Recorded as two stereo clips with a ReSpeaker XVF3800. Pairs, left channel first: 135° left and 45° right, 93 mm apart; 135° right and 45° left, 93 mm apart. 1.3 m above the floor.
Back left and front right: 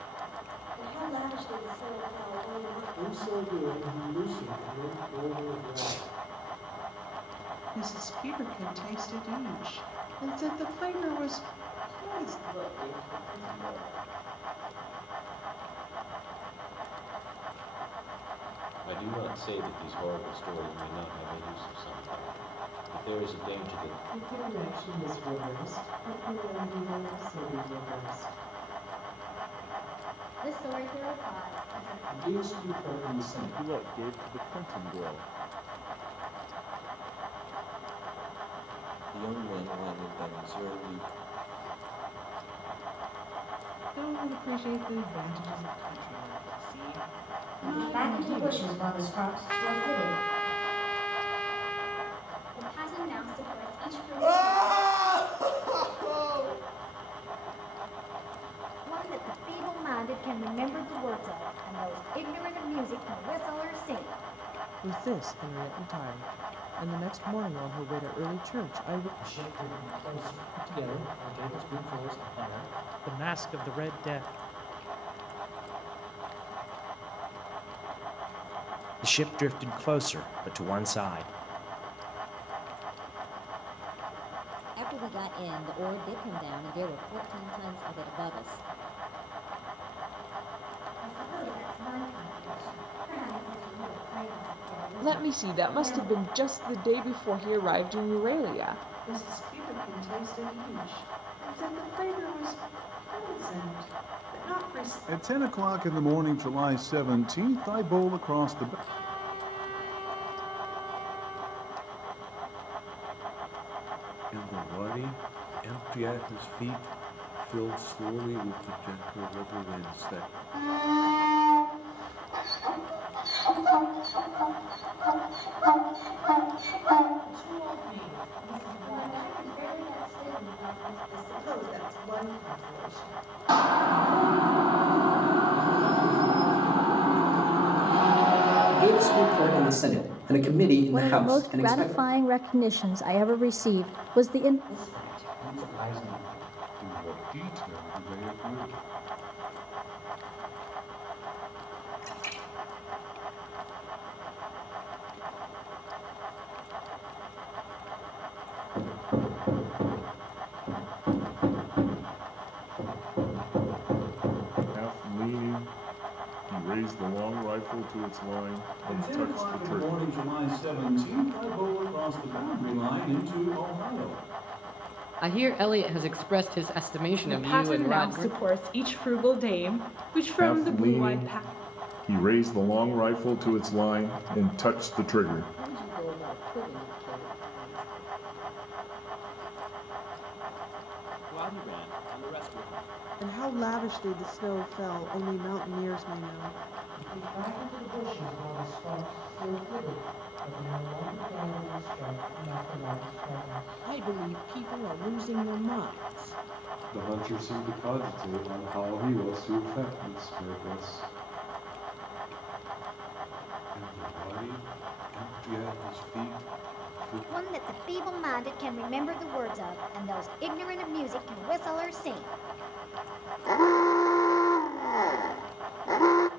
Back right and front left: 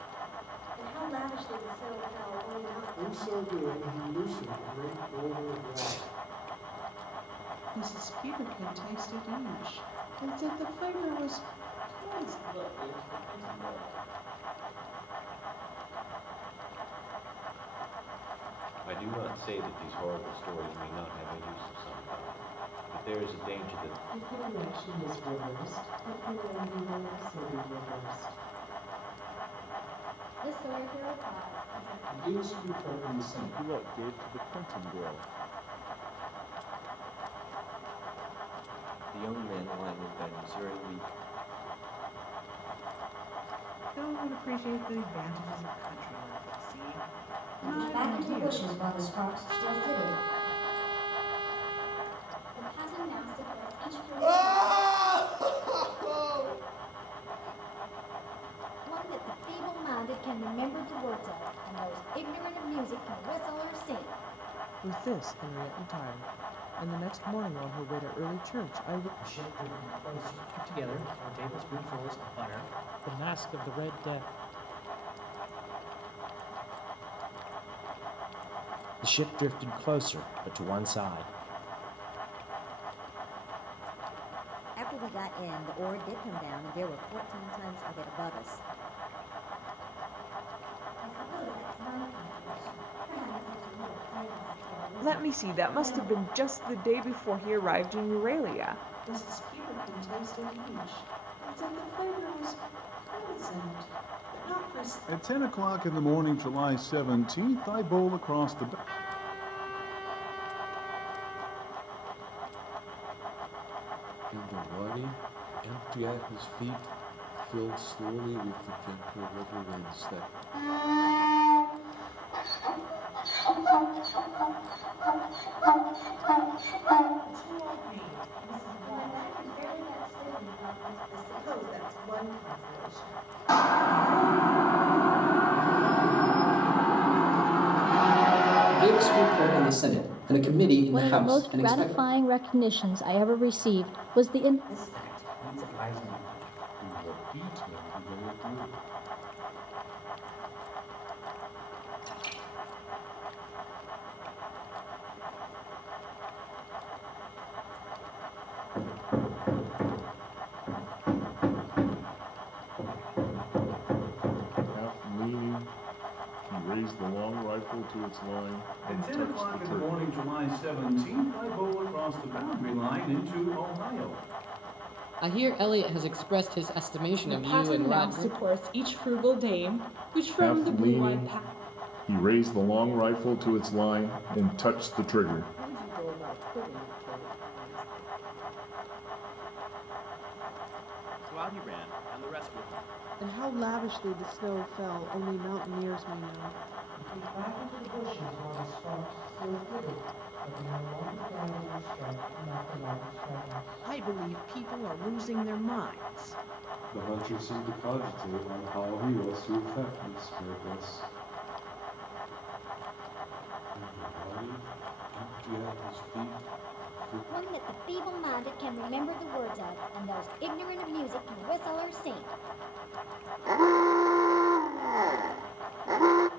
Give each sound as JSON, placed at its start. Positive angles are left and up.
{"t": 0.8, "sound": "a woman speaking", "azimuth_deg": -30, "distance_m": 7.0}
{"t": 3.0, "sound": "a man speaking", "azimuth_deg": -40, "distance_m": 4.5}
{"t": 5.8, "sound": "tearing paper", "azimuth_deg": -5, "distance_m": 4.5}
{"t": 7.8, "sound": "a woman speaking", "azimuth_deg": 50, "distance_m": 2.5}
{"t": 12.4, "sound": "a man speaking", "azimuth_deg": 20, "distance_m": 6.5}
{"t": 18.9, "sound": "a man speaking", "azimuth_deg": 155, "distance_m": 2.5}
{"t": 24.1, "sound": "a woman speaking", "azimuth_deg": 15, "distance_m": 9.0}
{"t": 30.4, "sound": "a woman speaking", "azimuth_deg": 50, "distance_m": 3.0}
{"t": 32.1, "sound": "a man speaking", "azimuth_deg": 0, "distance_m": 7.5}
{"t": 33.6, "sound": "a man speaking", "azimuth_deg": 5, "distance_m": 0.6}
{"t": 39.1, "sound": "a man speaking", "azimuth_deg": -30, "distance_m": 1.9}
{"t": 44.0, "sound": "a woman speaking", "azimuth_deg": -75, "distance_m": 2.0}
{"t": 47.6, "sound": "a woman speaking", "azimuth_deg": 25, "distance_m": 6.5}
{"t": 49.5, "sound": "a trumpet", "azimuth_deg": 55, "distance_m": 0.6}
{"t": 52.5, "sound": "a woman speaking", "azimuth_deg": 50, "distance_m": 5.0}
{"t": 54.2, "sound": "crying", "azimuth_deg": 5, "distance_m": 2.5}
{"t": 58.9, "sound": "a woman speaking", "azimuth_deg": -115, "distance_m": 2.5}
{"t": 64.8, "sound": "a woman speaking", "azimuth_deg": -90, "distance_m": 0.5}
{"t": 69.2, "sound": "a man speaking", "azimuth_deg": -65, "distance_m": 5.5}
{"t": 70.6, "sound": "a man speaking", "azimuth_deg": -45, "distance_m": 1.7}
{"t": 73.1, "sound": "a man speaking", "azimuth_deg": -145, "distance_m": 0.8}
{"t": 79.0, "sound": "a man speaking", "azimuth_deg": 45, "distance_m": 0.8}
{"t": 84.8, "sound": "a woman speaking", "azimuth_deg": -75, "distance_m": 1.1}
{"t": 91.0, "sound": "a woman speaking", "azimuth_deg": 15, "distance_m": 8.5}
{"t": 95.0, "sound": "a woman speaking", "azimuth_deg": -15, "distance_m": 0.6}
{"t": 99.1, "sound": "a woman speaking", "azimuth_deg": -120, "distance_m": 4.0}
{"t": 105.1, "sound": "a man speaking", "azimuth_deg": -95, "distance_m": 0.6}
{"t": 108.9, "sound": "a trumpet", "azimuth_deg": -45, "distance_m": 5.0}
{"t": 114.3, "sound": "a man speaking", "azimuth_deg": 70, "distance_m": 1.1}
{"t": 120.5, "sound": "a shout", "azimuth_deg": -90, "distance_m": 4.5}
{"t": 127.2, "sound": "a woman speaking", "azimuth_deg": -10, "distance_m": 6.0}
{"t": 128.8, "sound": "a woman speaking", "azimuth_deg": 0, "distance_m": 9.0}
{"t": 131.1, "sound": "a woman speaking", "azimuth_deg": 0, "distance_m": 6.0}
{"t": 133.5, "sound": "a siren", "azimuth_deg": -85, "distance_m": 3.0}
{"t": 138.7, "sound": "a man speaking", "azimuth_deg": 15, "distance_m": 3.0}
{"t": 140.9, "sound": "a woman speaking", "azimuth_deg": 10, "distance_m": 0.5}
{"t": 144.7, "sound": "a man speaking", "azimuth_deg": -75, "distance_m": 7.0}
{"t": 146.8, "sound": "a man speaking", "azimuth_deg": -125, "distance_m": 2.0}
{"t": 152.0, "sound": "a splash", "azimuth_deg": -160, "distance_m": 4.5}
{"t": 158.8, "sound": "hammering", "azimuth_deg": -45, "distance_m": 1.6}
{"t": 164.7, "sound": "a man speaking", "azimuth_deg": -105, "distance_m": 0.9}
{"t": 168.9, "sound": "a man speaking", "azimuth_deg": -30, "distance_m": 6.0}
{"t": 175.2, "sound": "a man speaking", "azimuth_deg": 30, "distance_m": 1.0}
{"t": 177.3, "sound": "a woman speaking", "azimuth_deg": 60, "distance_m": 1.3}
{"t": 180.4, "sound": "a man speaking", "azimuth_deg": -175, "distance_m": 1.1}
{"t": 185.6, "sound": "a woman speaking", "azimuth_deg": 105, "distance_m": 2.0}
{"t": 191.3, "sound": "a man speaking", "azimuth_deg": 125, "distance_m": 1.2}
{"t": 193.2, "sound": "a woman speaking", "azimuth_deg": 85, "distance_m": 1.0}
{"t": 197.0, "sound": "a woman speaking", "azimuth_deg": 0, "distance_m": 5.5}
{"t": 203.8, "sound": "a woman speaking", "azimuth_deg": -45, "distance_m": 1.1}
{"t": 206.9, "sound": "a man speaking", "azimuth_deg": -95, "distance_m": 2.0}
{"t": 213.8, "sound": "a man speaking", "azimuth_deg": 40, "distance_m": 2.5}
{"t": 217.3, "sound": "a woman speaking", "azimuth_deg": -140, "distance_m": 1.0}
{"t": 223.5, "sound": "an alarm", "azimuth_deg": 90, "distance_m": 0.6}